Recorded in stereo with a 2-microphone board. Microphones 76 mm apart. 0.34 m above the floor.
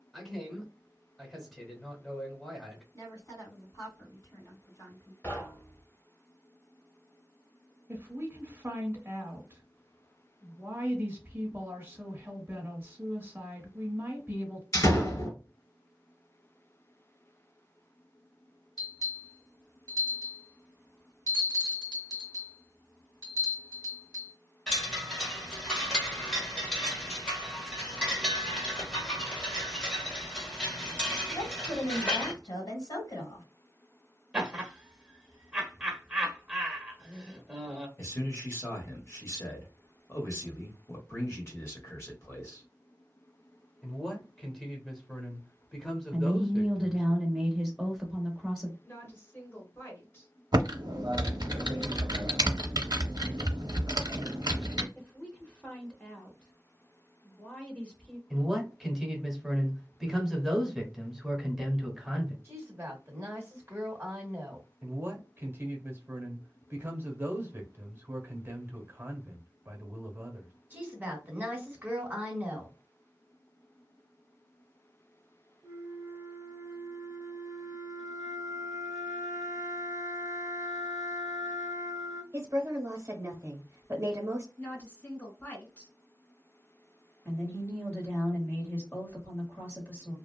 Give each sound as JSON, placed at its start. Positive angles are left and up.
{"t": 0.1, "sound": "a man speaking", "side_deg": 0, "distance_m": 1.2}
{"t": 2.9, "sound": "a woman speaking", "side_deg": 50, "distance_m": 2.0}
{"t": 5.2, "sound": "knocking", "side_deg": 30, "distance_m": 0.8}
{"t": 7.9, "sound": "a woman speaking", "side_deg": -30, "distance_m": 1.2}
{"t": 14.7, "sound": "a door slam", "side_deg": 50, "distance_m": 1.7}
{"t": 18.8, "sound": "a bell", "side_deg": 55, "distance_m": 1.6}
{"t": 24.7, "sound": "a chime", "side_deg": 15, "distance_m": 1.4}
{"t": 31.3, "sound": "a woman speaking", "side_deg": 65, "distance_m": 2.0}
{"t": 34.3, "sound": "laughter", "side_deg": -10, "distance_m": 0.9}
{"t": 38.0, "sound": "a man speaking", "side_deg": 35, "distance_m": 1.1}
{"t": 43.8, "sound": "a man speaking", "side_deg": 10, "distance_m": 0.9}
{"t": 46.1, "sound": "a woman speaking", "side_deg": -5, "distance_m": 0.9}
{"t": 48.8, "sound": "a woman speaking", "side_deg": 30, "distance_m": 1.1}
{"t": 50.5, "sound": "typing on a keyboard", "side_deg": -60, "distance_m": 0.6}
{"t": 55.0, "sound": "a woman speaking", "side_deg": 15, "distance_m": 0.8}
{"t": 58.3, "sound": "a man speaking", "side_deg": -5, "distance_m": 1.0}
{"t": 62.4, "sound": "a woman speaking", "side_deg": -20, "distance_m": 1.1}
{"t": 64.8, "sound": "a man speaking", "side_deg": -30, "distance_m": 1.0}
{"t": 70.7, "sound": "a woman speaking", "side_deg": -25, "distance_m": 1.4}
{"t": 75.6, "sound": "a flute", "side_deg": -55, "distance_m": 0.8}
{"t": 82.3, "sound": "a woman speaking", "side_deg": -35, "distance_m": 1.1}
{"t": 84.6, "sound": "a woman speaking", "side_deg": 25, "distance_m": 1.4}
{"t": 87.2, "sound": "a woman speaking", "side_deg": 25, "distance_m": 1.3}